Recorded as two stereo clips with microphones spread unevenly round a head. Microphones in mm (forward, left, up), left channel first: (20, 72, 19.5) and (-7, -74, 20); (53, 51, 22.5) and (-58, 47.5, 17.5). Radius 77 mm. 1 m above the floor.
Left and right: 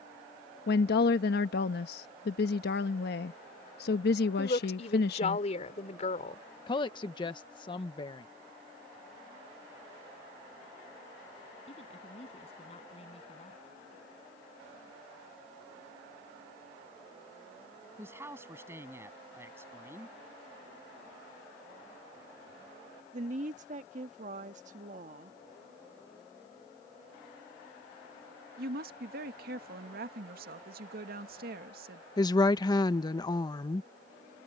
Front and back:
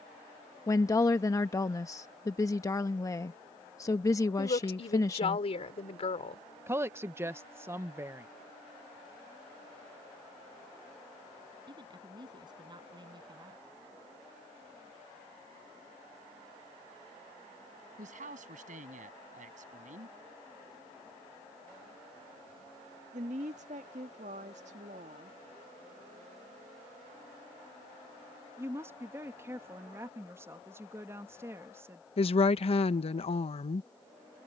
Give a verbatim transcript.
When duller than our dullness, the busy darling lay. So busy was she, even finishing. Jollier than the girl. Kullak suggests some variant. His house we're staying at, I explained. The needs that give rise to law. You must be very careful in wrapping yourself as you go downstairs, said his right hand and arm.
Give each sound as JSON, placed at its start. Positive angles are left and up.
{"t": 0.7, "sound": "a woman speaking", "azimuth_deg": 65}
{"t": 4.4, "sound": "a woman speaking", "azimuth_deg": 30}
{"t": 6.7, "sound": "a woman speaking", "azimuth_deg": 125}
{"t": 11.7, "sound": "a woman speaking", "azimuth_deg": 135}
{"t": 18.0, "sound": "a man speaking", "azimuth_deg": -175}
{"t": 23.1, "sound": "a woman speaking", "azimuth_deg": -145}
{"t": 28.6, "sound": "a woman speaking", "azimuth_deg": -110}
{"t": 32.2, "sound": "a woman speaking", "azimuth_deg": 20}